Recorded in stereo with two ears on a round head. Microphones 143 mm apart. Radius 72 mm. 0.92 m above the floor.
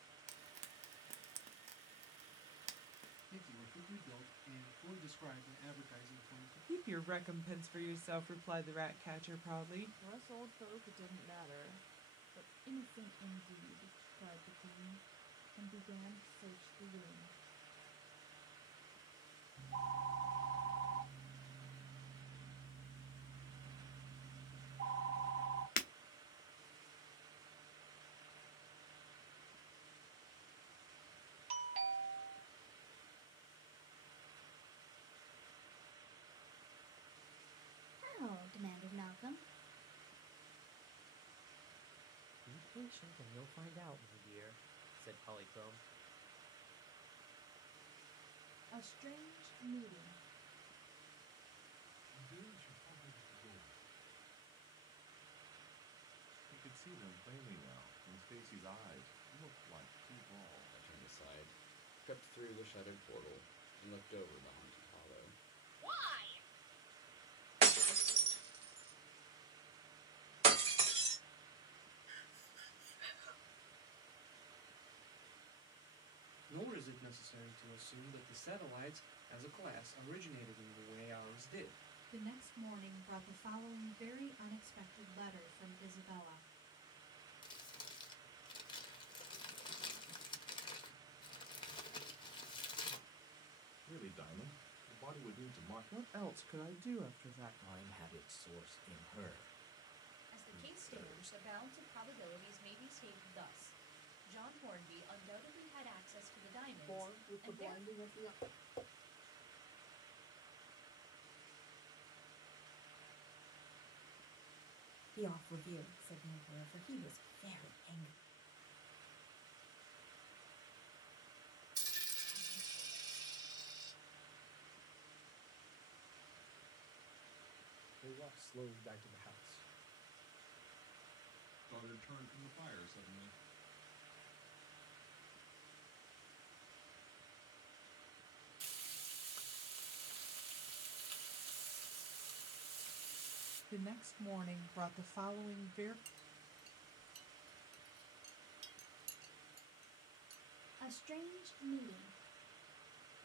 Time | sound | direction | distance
0.3 | frying | 45° right (ahead or behind) | 0.5 m
3.3 | a man speaking | 5° right (ahead or behind) | 1.5 m
6.7 | a woman speaking | 15° right (ahead or behind) | 0.6 m
10.0 | a woman speaking | 15° right (ahead or behind) | 0.5 m
12.7 | a woman speaking | 35° right (ahead or behind) | 0.6 m
19.6 | a phone ringing | 55° right (ahead or behind) | 1.6 m
25.8 | breaking glass | 60° left (ahead or behind) | 0.7 m
31.5 | a doorbell | 40° right (ahead or behind) | 1.1 m
38.0 | a woman speaking | 35° right (ahead or behind) | 0.7 m
42.5 | a man speaking | 15° right (ahead or behind) | 0.5 m
48.7 | a woman speaking | 50° right (ahead or behind) | 1.2 m
52.1 | a man speaking | 65° right (ahead or behind) | 2.0 m
56.5 | a man speaking | 20° right (ahead or behind) | 0.7 m
60.7 | a man speaking | 40° left (ahead or behind) | 0.7 m
65.8 | a shout | 15° right (ahead or behind) | 1.3 m
67.6 | breaking glass | 45° right (ahead or behind) | 1.0 m
72.1 | breathing | 40° right (ahead or behind) | 0.7 m
76.5 | a man speaking | 65° right (ahead or behind) | 1.8 m
82.1 | a woman speaking | 70° right (ahead or behind) | 2 m
87.4 | crumpling | 30° left (ahead or behind) | 0.6 m
93.9 | a man speaking | centre (ahead or behind) | 0.9 m
95.9 | a woman speaking | 15° right (ahead or behind) | 0.7 m
97.6 | a man speaking | centre (ahead or behind) | 0.9 m
100.3 | a woman speaking | 45° right (ahead or behind) | 1.5 m
106.9 | a woman speaking | 25° left (ahead or behind) | 0.9 m
108.4 | tapping | 30° left (ahead or behind) | 0.8 m
115.2 | a woman speaking | 25° left (ahead or behind) | 0.9 m
121.8 | a dropped coin | 25° right (ahead or behind) | 0.9 m
128.0 | a man speaking | 5° right (ahead or behind) | 0.7 m
131.7 | a man speaking | 80° right | 1.9 m
138.6 | frying | 45° right (ahead or behind) | 1.2 m
143.7 | a woman speaking | 15° right (ahead or behind) | 0.9 m
146.1 | a clink | 40° right (ahead or behind) | 0.8 m
150.8 | a woman speaking | 50° right (ahead or behind) | 0.7 m